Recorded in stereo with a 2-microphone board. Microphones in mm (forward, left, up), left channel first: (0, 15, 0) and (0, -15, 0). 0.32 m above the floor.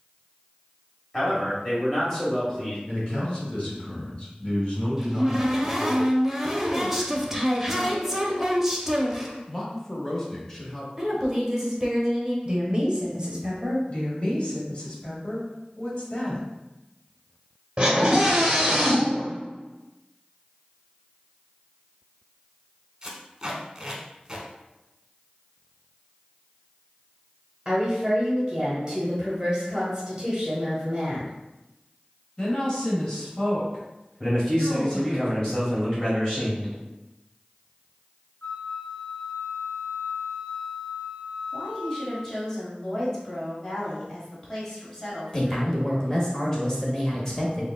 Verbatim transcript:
However, they were not so well pleased. In accounts of this occurrence, there's no denying. Stift halt. Heizung und Stift. Mutton for roasting should have. I don't believe this is bigger than any. Dear me, said Missus Pepper. Dear me, said Missus Pepper. What's that? I refer you again to the perverse constitution of man. Then Alcindor spoke. But in a few seconds he recovered himself and looked rather ashamed. Why he should have chosen Lloydsboro Valley as the place to settle. They found the work less arduous than they had expected.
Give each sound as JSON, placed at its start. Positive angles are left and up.
{"t": 1.1, "sound": "a man speaking", "side_deg": 10, "distance_m": 1.7}
{"t": 2.9, "sound": "a man speaking", "side_deg": 35, "distance_m": 2.0}
{"t": 5.0, "sound": "a cupboard door", "side_deg": -10, "distance_m": 0.5}
{"t": 9.5, "sound": "a man speaking", "side_deg": 10, "distance_m": 0.9}
{"t": 11.0, "sound": "a woman speaking", "side_deg": -10, "distance_m": 1.1}
{"t": 12.4, "sound": "a woman speaking", "side_deg": -30, "distance_m": 1.0}
{"t": 13.9, "sound": "a woman speaking", "side_deg": 35, "distance_m": 1.8}
{"t": 17.8, "sound": "a scream", "side_deg": -25, "distance_m": 1.0}
{"t": 23.0, "sound": "tape being pulled", "side_deg": -20, "distance_m": 0.7}
{"t": 27.6, "sound": "a woman speaking", "side_deg": -20, "distance_m": 1.3}
{"t": 32.4, "sound": "a woman speaking", "side_deg": 25, "distance_m": 1.8}
{"t": 34.2, "sound": "a man speaking", "side_deg": 20, "distance_m": 1.9}
{"t": 38.4, "sound": "a flute", "side_deg": 35, "distance_m": 0.7}
{"t": 41.5, "sound": "a woman speaking", "side_deg": 15, "distance_m": 1.4}
{"t": 45.3, "sound": "a man speaking", "side_deg": 20, "distance_m": 0.9}